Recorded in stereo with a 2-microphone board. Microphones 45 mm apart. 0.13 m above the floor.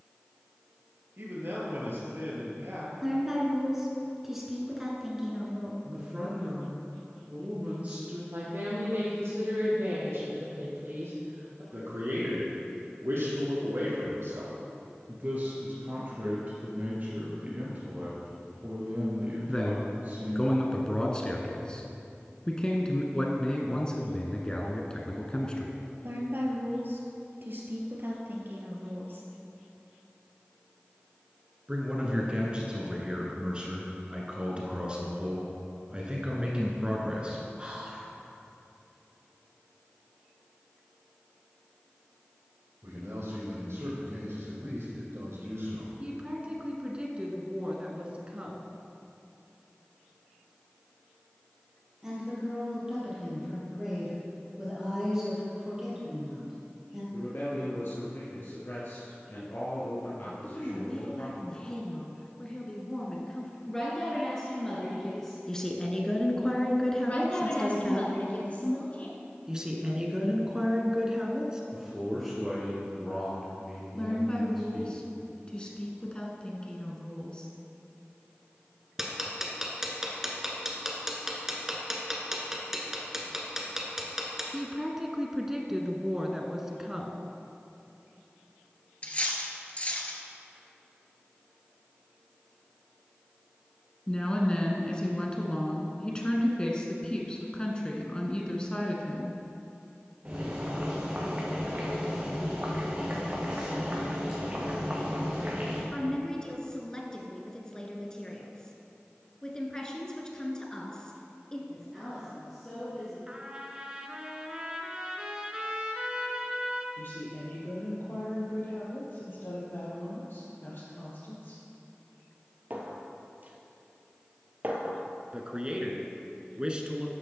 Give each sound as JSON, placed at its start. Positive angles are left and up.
{"t": 1.2, "sound": "a man speaking", "side_deg": -60, "distance_m": 3.0}
{"t": 3.0, "sound": "a woman speaking", "side_deg": -5, "distance_m": 2.0}
{"t": 5.8, "sound": "a woman speaking", "side_deg": -35, "distance_m": 2.0}
{"t": 8.3, "sound": "a woman speaking", "side_deg": -70, "distance_m": 3.5}
{"t": 11.7, "sound": "a man speaking", "side_deg": -70, "distance_m": 4.0}
{"t": 15.1, "sound": "a man speaking", "side_deg": -40, "distance_m": 2.5}
{"t": 19.5, "sound": "a man speaking", "side_deg": 20, "distance_m": 1.1}
{"t": 26.0, "sound": "a woman speaking", "side_deg": -55, "distance_m": 2.5}
{"t": 31.7, "sound": "a man speaking", "side_deg": -25, "distance_m": 1.9}
{"t": 37.6, "sound": "whispering", "side_deg": -25, "distance_m": 3.5}
{"t": 42.8, "sound": "a man speaking", "side_deg": -75, "distance_m": 4.0}
{"t": 46.0, "sound": "a woman speaking", "side_deg": -25, "distance_m": 1.6}
{"t": 52.0, "sound": "a woman speaking", "side_deg": -15, "distance_m": 4.0}
{"t": 57.1, "sound": "a man speaking", "side_deg": 55, "distance_m": 1.9}
{"t": 60.2, "sound": "a woman speaking", "side_deg": 20, "distance_m": 1.3}
{"t": 63.7, "sound": "a woman speaking", "side_deg": 10, "distance_m": 1.7}
{"t": 65.5, "sound": "a woman speaking", "side_deg": 15, "distance_m": 1.3}
{"t": 67.0, "sound": "a woman speaking", "side_deg": 35, "distance_m": 1.5}
{"t": 69.5, "sound": "a woman speaking", "side_deg": -15, "distance_m": 1.5}
{"t": 71.7, "sound": "a man speaking", "side_deg": 0, "distance_m": 2.5}
{"t": 74.0, "sound": "a woman speaking", "side_deg": 20, "distance_m": 1.5}
{"t": 79.0, "sound": "ticking", "side_deg": -10, "distance_m": 1.6}
{"t": 84.5, "sound": "a woman speaking", "side_deg": -10, "distance_m": 1.1}
{"t": 89.0, "sound": "cutlery clinking", "side_deg": 30, "distance_m": 1.3}
{"t": 94.1, "sound": "a woman speaking", "side_deg": 20, "distance_m": 1.4}
{"t": 100.2, "sound": "boiling", "side_deg": -30, "distance_m": 3.0}
{"t": 105.9, "sound": "a woman speaking", "side_deg": 15, "distance_m": 1.7}
{"t": 111.7, "sound": "a woman speaking", "side_deg": 5, "distance_m": 3.0}
{"t": 113.3, "sound": "a trumpet", "side_deg": -20, "distance_m": 1.3}
{"t": 117.0, "sound": "a woman speaking", "side_deg": 55, "distance_m": 4.0}
{"t": 122.7, "sound": "a clink", "side_deg": -40, "distance_m": 1.4}
{"t": 125.3, "sound": "a man speaking", "side_deg": -25, "distance_m": 1.2}